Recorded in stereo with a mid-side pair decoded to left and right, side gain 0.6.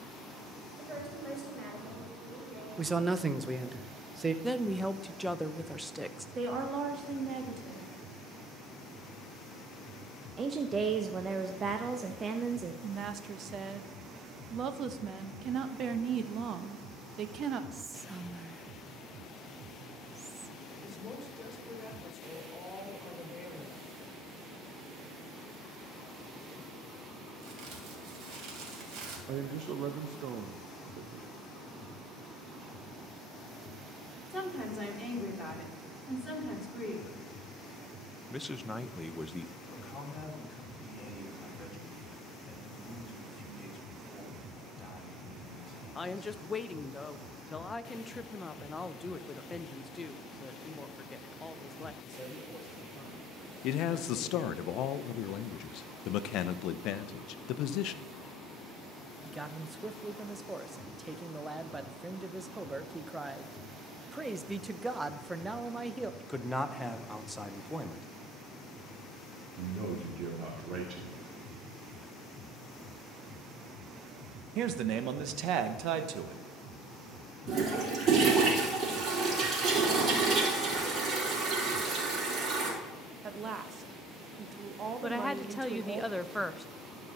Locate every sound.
0.8 s a woman speaking: 30° right, 4.5 m
2.8 s a man speaking: 20° right, 0.9 m
4.4 s a woman speaking: straight ahead, 0.7 m
6.3 s a woman speaking: 40° right, 2.0 m
10.4 s a woman speaking: 35° right, 0.7 m
12.8 s a woman speaking: 50° right, 1.0 m
17.7 s whispering: 20° right, 0.5 m
20.8 s a woman speaking: 25° left, 4 m
27.3 s a crack: 55° right, 3.5 m
29.3 s a man speaking: 60° right, 0.8 m
34.3 s a woman speaking: straight ahead, 4 m
38.3 s a man speaking: 10° left, 0.6 m
39.7 s a man speaking: 30° left, 4 m
46.0 s a woman speaking: 20° left, 0.7 m
52.0 s a man speaking: 15° right, 3.5 m
53.6 s a man speaking: 65° left, 0.6 m
59.2 s a man speaking: 15° right, 0.7 m
66.2 s a man speaking: straight ahead, 0.9 m
69.6 s a man speaking: 35° right, 2.5 m
74.5 s a man speaking: 65° right, 1.0 m
77.5 s a toilet flushing: 45° right, 3.5 m
83.2 s a woman speaking: 40° right, 1.1 m
85.0 s a woman speaking: straight ahead, 0.5 m